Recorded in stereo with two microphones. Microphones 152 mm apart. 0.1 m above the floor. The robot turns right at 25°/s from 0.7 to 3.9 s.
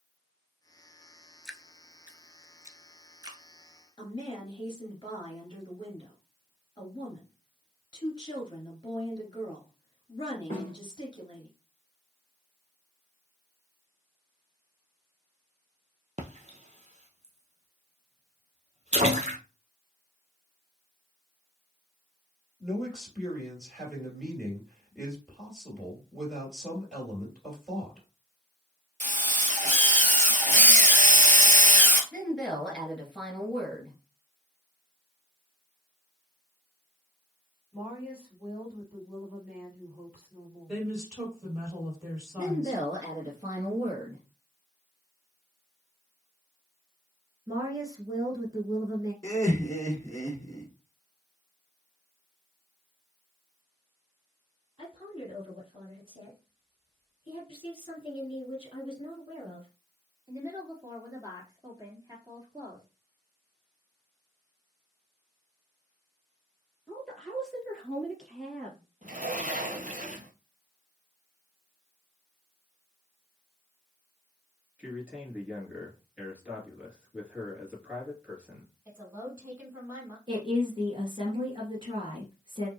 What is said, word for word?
A man hastened by under the window. A woman, two children, a boy and a girl, running and gesticulating. No experience having a meaning is possible without some element of thought. Then Bill added a final word. Marius willed with the will of a man who hopes no more. They mistook the mettle of their sons. Then Bill added a final word. Marius willed with the will of a man. I pondered over what Father had said. He had perceived something in me which I was not aware of. In the middle of the floor was a box, open, half full of clothes. How, the, how was it home in a cab? She retained the younger Aristobulus with her as a private person. It's a load taken from my mom. It is the assembly of the tribe, said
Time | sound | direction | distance
1.4 | dripping | centre (ahead or behind) | 0.6 m
4.0 | a woman speaking | 30° left (ahead or behind) | 2.0 m
10.5 | a snare drum | 55° right (ahead or behind) | 2 m
16.2 | a splash | 55° right (ahead or behind) | 0.8 m
22.6 | a man speaking | centre (ahead or behind) | 3 m
29.0 | a drill | 50° right (ahead or behind) | 1.4 m
32.1 | a woman speaking | 5° left (ahead or behind) | 1.9 m
37.7 | a woman speaking | 10° right (ahead or behind) | 3 m
40.7 | a woman speaking | 5° right (ahead or behind) | 3 m
42.4 | a woman speaking | 30° right (ahead or behind) | 1.8 m
47.5 | a woman speaking | 25° right (ahead or behind) | 1.2 m
49.2 | laughter | 20° left (ahead or behind) | 1.4 m
54.8 | a woman speaking | 35° left (ahead or behind) | 3 m
60.3 | a woman speaking | 25° right (ahead or behind) | 2 m
66.9 | a woman speaking | 5° left (ahead or behind) | 2 m
69.0 | a sliding door | 60° right (ahead or behind) | 0.9 m
74.8 | a man speaking | 10° right (ahead or behind) | 2.0 m
78.8 | a woman speaking | 10° right (ahead or behind) | 3 m
80.3 | a woman speaking | 35° right (ahead or behind) | 1.5 m